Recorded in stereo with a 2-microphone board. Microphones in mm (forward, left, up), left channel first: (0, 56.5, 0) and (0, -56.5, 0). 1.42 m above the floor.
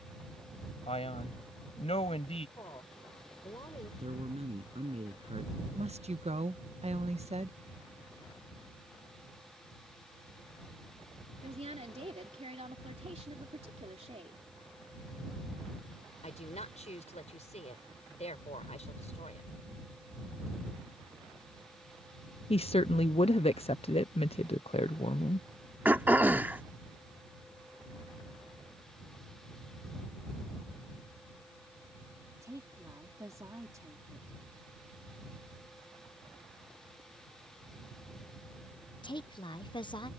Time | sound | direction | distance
0.9 | a man speaking | 65° left (ahead or behind) | ?
2.6 | a woman speaking | 40° left (ahead or behind) | ?
4.0 | a man speaking | 65° right (ahead or behind) | ?
5.8 | a woman speaking | 75° right (ahead or behind) | ?
11.4 | a woman speaking | 70° right (ahead or behind) | ?
16.2 | a woman speaking | 85° left | ?
22.5 | a woman speaking | 65° left (ahead or behind) | ?
25.9 | throat clearing | 15° right (ahead or behind) | ?
32.4 | a woman speaking | 30° right (ahead or behind) | ?
39.0 | a woman speaking | 45° left (ahead or behind) | ?